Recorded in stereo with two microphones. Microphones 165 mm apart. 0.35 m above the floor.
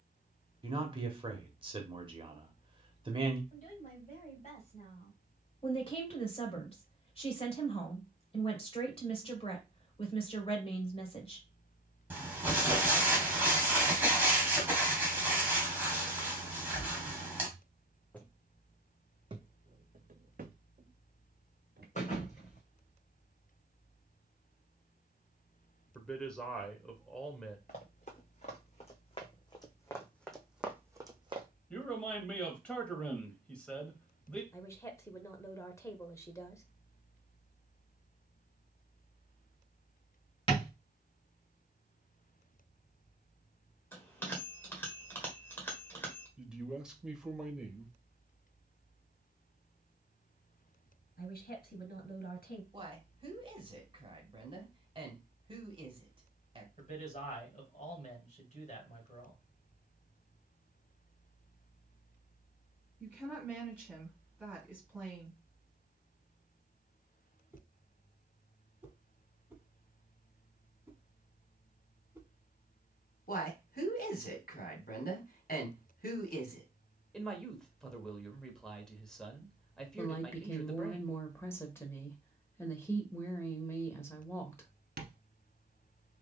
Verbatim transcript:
"Do not be afraid," said Morgiana. "The man—" "I'm doing my very best now." When they came to the suburbs, she sent him home, and went straight to Mister Brett with Mister Redmain's message. Forbid his eye of all men. "You remind me of Tartarin," he said. The I wish Hepsy would not load our table as she does. Did you ask me for my name? I wish Hepsy would not load our table. Why, who is it? Cried Brenda. And who is it? Forbid his eye of all men should do that, my girl. You cannot manage him, that is plain. Why, who is it? Cried Brenda. And who is it? In my youth, Father William replied to his son, I feared the light became more and more oppressive to me, and the heat wearying me as I walked.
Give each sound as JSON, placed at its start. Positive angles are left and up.
{"t": 0.6, "sound": "a man speaking", "side_deg": -30, "distance_m": 1.2}
{"t": 3.5, "sound": "a woman speaking", "side_deg": 45, "distance_m": 2.5}
{"t": 5.6, "sound": "a woman speaking", "side_deg": 35, "distance_m": 1.7}
{"t": 12.1, "sound": "crumpling", "side_deg": -10, "distance_m": 1.7}
{"t": 18.1, "sound": "footsteps", "side_deg": 10, "distance_m": 1.0}
{"t": 21.9, "sound": "a thud", "side_deg": 45, "distance_m": 1.9}
{"t": 25.9, "sound": "a man speaking", "side_deg": 5, "distance_m": 0.9}
{"t": 27.7, "sound": "running footsteps", "side_deg": 55, "distance_m": 2.0}
{"t": 31.7, "sound": "a man speaking", "side_deg": 5, "distance_m": 1.6}
{"t": 34.5, "sound": "a woman speaking", "side_deg": 15, "distance_m": 0.9}
{"t": 40.5, "sound": "tapping", "side_deg": 35, "distance_m": 1.9}
{"t": 43.9, "sound": "a bell", "side_deg": 10, "distance_m": 1.4}
{"t": 46.4, "sound": "a man speaking", "side_deg": -5, "distance_m": 1.1}
{"t": 51.2, "sound": "a woman speaking", "side_deg": 70, "distance_m": 2.5}
{"t": 52.7, "sound": "a woman speaking", "side_deg": -30, "distance_m": 1.7}
{"t": 56.8, "sound": "a man speaking", "side_deg": 45, "distance_m": 2.5}
{"t": 63.0, "sound": "a woman speaking", "side_deg": -5, "distance_m": 2.5}
{"t": 67.5, "sound": "a whoosh", "side_deg": -15, "distance_m": 1.0}
{"t": 73.3, "sound": "a woman speaking", "side_deg": 65, "distance_m": 2.0}
{"t": 77.1, "sound": "a man speaking", "side_deg": 5, "distance_m": 1.3}
{"t": 80.0, "sound": "a woman speaking", "side_deg": 15, "distance_m": 1.2}
{"t": 85.0, "sound": "tapping", "side_deg": -85, "distance_m": 0.8}